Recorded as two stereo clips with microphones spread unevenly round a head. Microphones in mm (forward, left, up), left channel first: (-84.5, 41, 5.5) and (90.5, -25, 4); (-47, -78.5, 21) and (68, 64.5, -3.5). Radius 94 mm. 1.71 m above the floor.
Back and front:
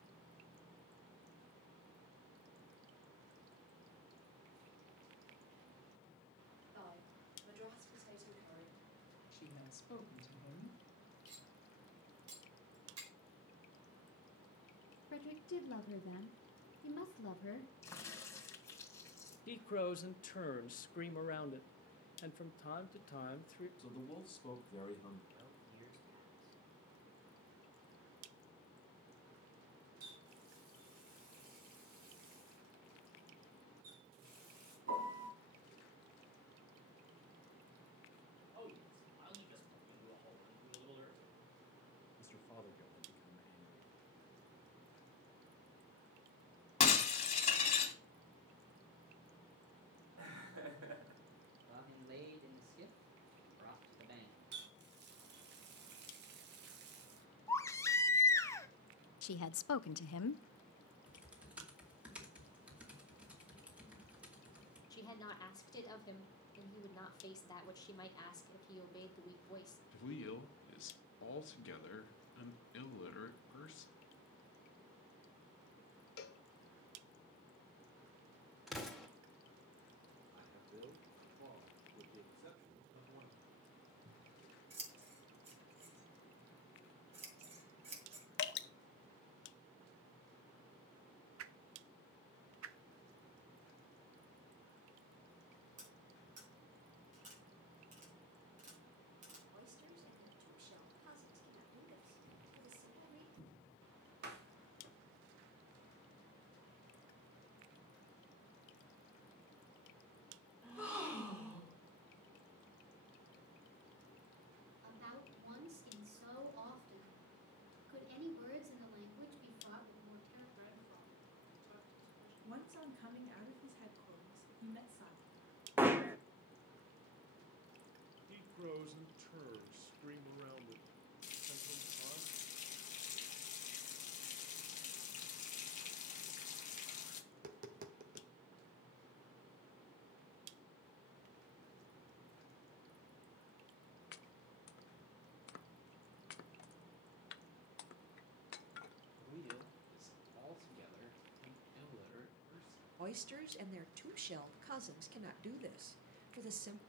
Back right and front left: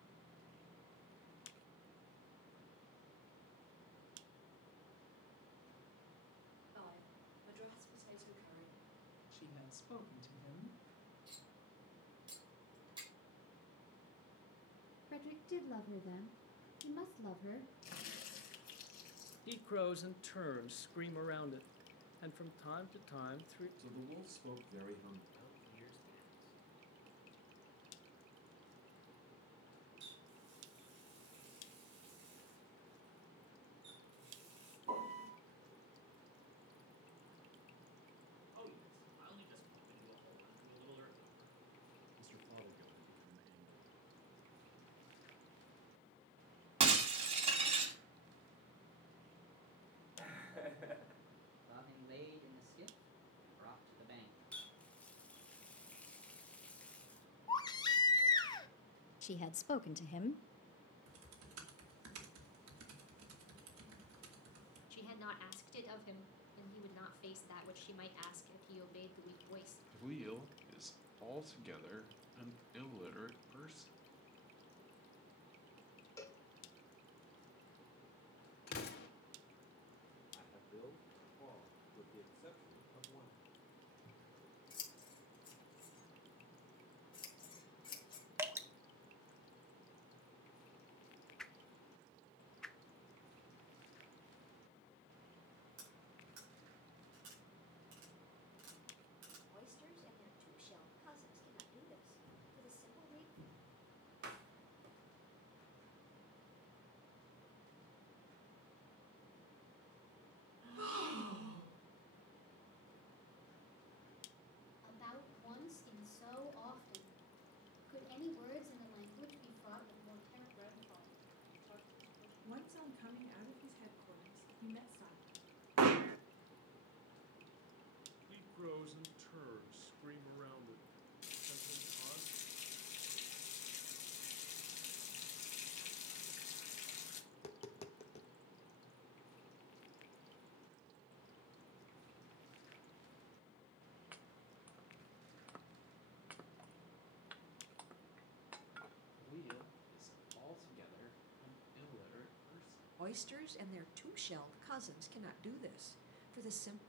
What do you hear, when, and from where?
6.7 s a woman speaking: 20° left, 5.5 m; by 8.8 s 10° left, 4.5 m
9.3 s a woman speaking: 155° right, 1.7 m
11.3 s cutlery clinking: 15° right, 4.5 m
15.1 s a woman speaking: 170° right, 0.9 m
17.8 s a crack: 125° right, 2.5 m
19.5 s a man speaking: 155° right, 0.8 m
23.8 s a man speaking: 95° left, 2 m
25.3 s a man speaking: 90° right, 3 m
30.0 s a running tap: 20° left, 4.5 m
34.9 s a piano: 5° right, 3.5 m
38.5 s a man speaking: 45° left, 5 m
42.2 s a man speaking: 85° left, 1.6 m
46.8 s breaking glass: 110° left, 2 m
50.2 s laughter: 30° right, 4 m
51.7 s a man speaking: 15° left, 1.8 m
54.5 s a running tap: 50° right, 1.5 m
57.5 s a baby crying: 140° right, 0.7 m
59.2 s a woman speaking: 175° left, 0.5 m
61.1 s typing on a keyboard: 65° left, 2.5 m
64.9 s a woman speaking: 130° right, 2 m
69.9 s a man speaking: 145° left, 1.0 m
76.2 s a cowbell: 165° left, 0.8 m
78.7 s an explosion: 110° right, 2.5 m
80.3 s a man speaking: 50° right, 3 m
84.0 s scissors: 75° right, 3 m
88.4 s dripping: 130° left, 1.1 m
91.4 s a whoosh: 40° right, 0.7 m
95.8 s cutlery clinking: 30° left, 6 m
99.5 s a woman speaking: 35° right, 4 m
102.2 s a thud: 45° left, 6 m
104.2 s a door slam: 15° left, 3 m
110.6 s a gasp: 65° left, 5 m
114.8 s a woman speaking: 60° right, 4 m
120.6 s a woman speaking: 55° right, 4.5 m
122.4 s a woman speaking: 5° left, 3.5 m
125.8 s hammering: 60° left, 0.8 m
128.3 s a man speaking: 25° left, 1.3 m
131.2 s a running tap: 160° right, 1.2 m
137.3 s tapping: 70° right, 1.0 m
144.1 s chopping: 135° left, 0.5 m
149.2 s a man speaking: 75° right, 1.6 m
153.0 s a woman speaking: 20° left, 1.2 m